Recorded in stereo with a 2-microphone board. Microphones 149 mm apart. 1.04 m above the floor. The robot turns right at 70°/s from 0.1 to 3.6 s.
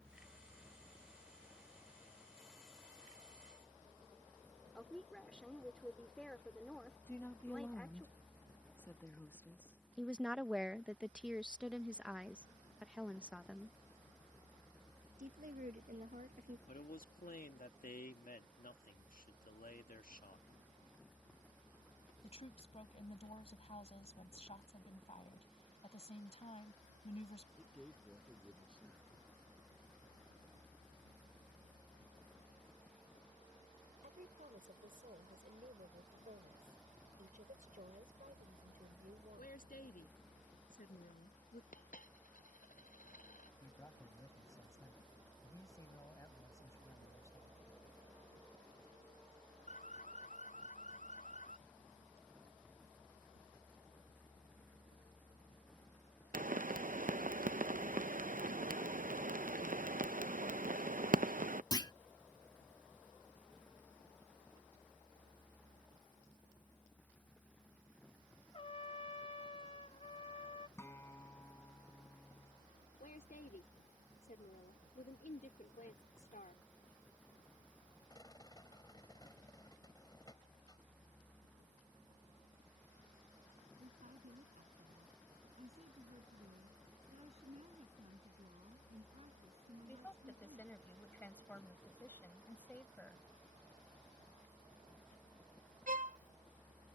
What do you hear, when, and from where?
4.8 s a woman speaking: 10° left (ahead or behind)
7.1 s a woman speaking: 15° left (ahead or behind)
10.0 s a woman speaking: 5° right (ahead or behind)
15.2 s a woman speaking: 65° right (ahead or behind)
16.7 s a man speaking: 80° left
22.2 s a woman speaking: 45° left (ahead or behind)
27.6 s a man speaking: 5° left (ahead or behind)
34.0 s a woman speaking: 70° right (ahead or behind)
39.4 s a woman speaking: 75° left (ahead or behind)
41.7 s a dropped coin: 75° left (ahead or behind)
43.6 s a man speaking: 20° left (ahead or behind)
49.7 s an alarm: 70° left (ahead or behind)
56.3 s a pop: 70° right (ahead or behind)
61.7 s a clunk: 30° left (ahead or behind)
68.5 s a trumpet: 40° left (ahead or behind)
70.8 s a guitar: 15° left (ahead or behind)
73.0 s a woman speaking: 75° left (ahead or behind)
78.1 s a rattle: 25° left (ahead or behind)
83.8 s a woman speaking: 70° right (ahead or behind)
85.6 s a woman speaking: 50° right (ahead or behind)
89.9 s a woman speaking: 10° left (ahead or behind)
95.9 s a violin: 70° right (ahead or behind)